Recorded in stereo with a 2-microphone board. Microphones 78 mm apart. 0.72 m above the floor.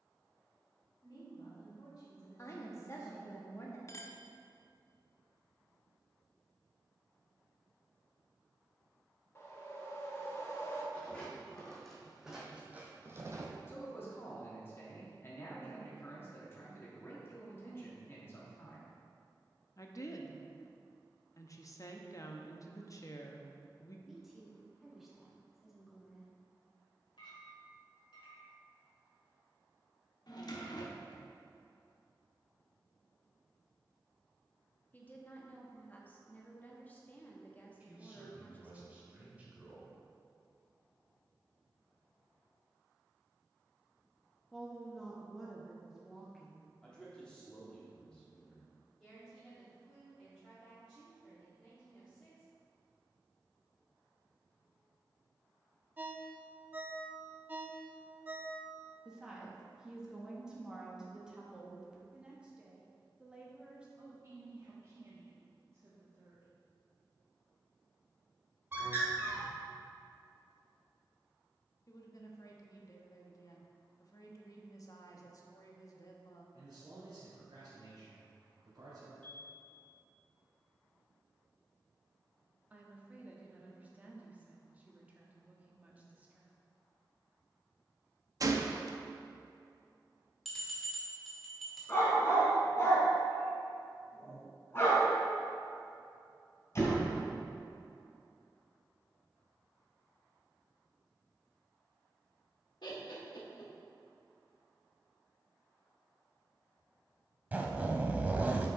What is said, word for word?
I'm obsessed with Graham Norton. So it was called in its day, and now we have an occurrence that attracted a great deal of attention in its own time. I did. And she sank down into the chair, weeping. Me too. I wish that, says Uncle Norton. He did not know, perhaps, never would understand the ghastly She horror of certainly was a consciousness. strange girl. Although not one of them was walking. I drifted slowly towards the other. Garantina the Flute and Trivac Juniper in nineteen oh six. Besides, he is going tomorrow to the temple with Pr- The next day, the laborers. Oh, Amy had candy, said the third. He would have been afraid to meet David Icke again, afraid to read in his eyes that story of his dead love. In the slowness and procrastination, the guards had. I am afraid I do not understand you, Sam, she returned, looking much distressed.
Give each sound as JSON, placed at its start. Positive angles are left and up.
{"t": 1.0, "sound": "a woman speaking", "side_deg": 65, "distance_m": 2.5}
{"t": 2.4, "sound": "a woman speaking", "side_deg": 35, "distance_m": 0.7}
{"t": 3.9, "sound": "a clink", "side_deg": 35, "distance_m": 0.5}
{"t": 9.3, "sound": "a whoosh", "side_deg": 30, "distance_m": 1.1}
{"t": 10.9, "sound": "footsteps", "side_deg": 15, "distance_m": 1.9}
{"t": 13.7, "sound": "a man speaking", "side_deg": 30, "distance_m": 1.3}
{"t": 19.8, "sound": "a woman speaking", "side_deg": 45, "distance_m": 0.6}
{"t": 24.1, "sound": "a woman speaking", "side_deg": -5, "distance_m": 1.4}
{"t": 27.2, "sound": "a clink", "side_deg": 80, "distance_m": 2.0}
{"t": 30.3, "sound": "a drawer", "side_deg": 60, "distance_m": 0.8}
{"t": 34.9, "sound": "a woman speaking", "side_deg": 20, "distance_m": 1.0}
{"t": 37.8, "sound": "a man speaking", "side_deg": -20, "distance_m": 2.5}
{"t": 44.5, "sound": "a woman speaking", "side_deg": 0, "distance_m": 0.6}
{"t": 46.8, "sound": "a man speaking", "side_deg": 10, "distance_m": 1.3}
{"t": 49.0, "sound": "a woman speaking", "side_deg": 10, "distance_m": 1.6}
{"t": 56.0, "sound": "a ringtone", "side_deg": -25, "distance_m": 0.7}
{"t": 59.0, "sound": "a woman speaking", "side_deg": -10, "distance_m": 1.2}
{"t": 62.1, "sound": "a woman speaking", "side_deg": -15, "distance_m": 0.9}
{"t": 64.0, "sound": "a woman speaking", "side_deg": -40, "distance_m": 1.1}
{"t": 68.7, "sound": "a bird", "side_deg": -30, "distance_m": 1.8}
{"t": 71.9, "sound": "a woman speaking", "side_deg": 45, "distance_m": 0.9}
{"t": 76.5, "sound": "a man speaking", "side_deg": -55, "distance_m": 2.0}
{"t": 79.2, "sound": "a chime", "side_deg": -80, "distance_m": 1.3}
{"t": 82.7, "sound": "a woman speaking", "side_deg": -20, "distance_m": 1.0}
{"t": 88.4, "sound": "a gunshot", "side_deg": -50, "distance_m": 0.5}
{"t": 90.5, "sound": "a bell", "side_deg": 0, "distance_m": 1.6}
{"t": 91.9, "sound": "a dog barking", "side_deg": 30, "distance_m": 1.6}
{"t": 96.8, "sound": "a door slam", "side_deg": 40, "distance_m": 2.0}
{"t": 102.8, "sound": "laughter", "side_deg": 60, "distance_m": 1.0}
{"t": 107.5, "sound": "a zipper", "side_deg": -20, "distance_m": 0.5}